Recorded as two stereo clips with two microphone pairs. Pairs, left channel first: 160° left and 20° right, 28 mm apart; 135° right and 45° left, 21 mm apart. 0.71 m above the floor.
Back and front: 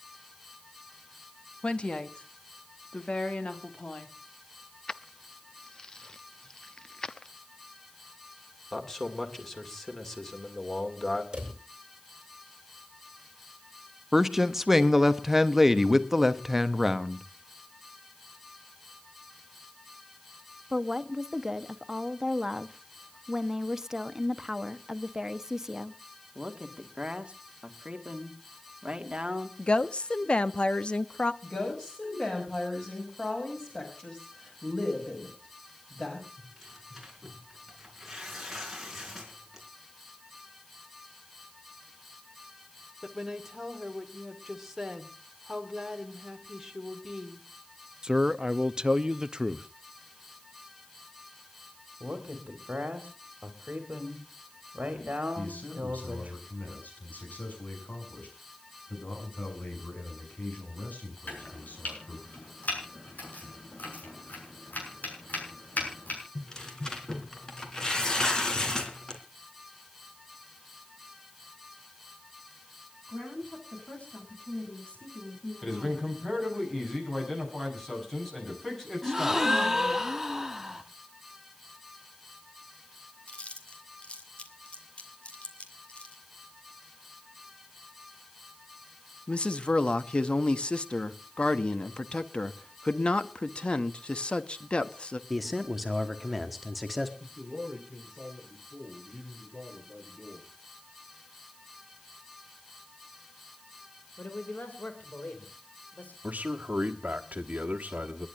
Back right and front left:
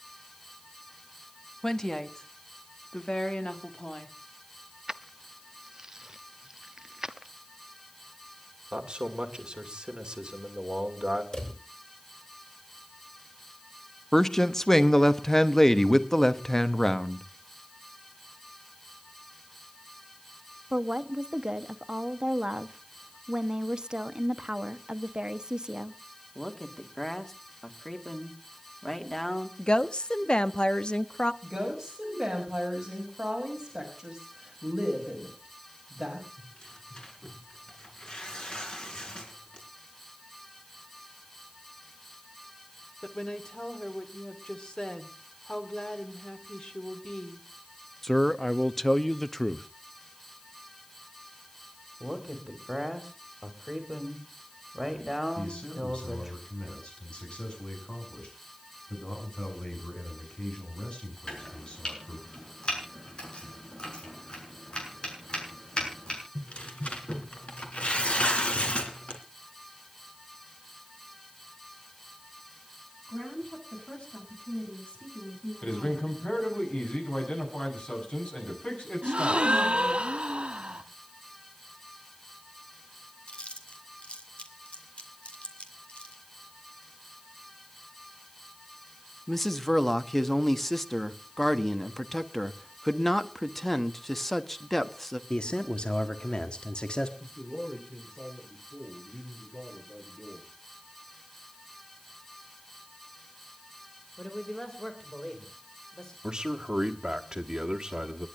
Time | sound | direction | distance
1.6 | a woman speaking | 160° left | 1.1 m
4.9 | keys jangling | 100° left | 0.5 m
8.7 | a man speaking | 90° left | 2 m
11.3 | a drawer | 85° right | 8 m
14.1 | a woman speaking | 90° right | 0.8 m
20.7 | a woman speaking | 55° left | 0.8 m
26.4 | a man speaking | 70° right | 1.7 m
29.6 | a woman speaking | 160° right | 0.7 m
31.4 | a woman speaking | 110° left | 5.5 m
36.4 | tearing paper | 100° right | 5 m
43.0 | a woman speaking | 95° right | 1.8 m
48.0 | a man speaking | 65° right | 0.6 m
52.0 | a man speaking | 45° right | 2 m
55.4 | a man speaking | 175° right | 7 m
61.3 | chopping | straight behind | 6.5 m
66.3 | tearing paper | 130° right | 2.5 m
73.1 | a woman speaking | 155° right | 7.5 m
75.6 | a man speaking | 120° right | 7.5 m
79.0 | a gasp | 70° left | 1.8 m
83.3 | chewing | 155° right | 2 m
89.3 | a man speaking | 145° left | 0.9 m
95.3 | a man speaking | 105° right | 1.2 m
97.2 | a man speaking | 110° right | 7 m
104.2 | a man speaking | 160° left | 2.5 m
106.2 | a man speaking | 15° right | 1.3 m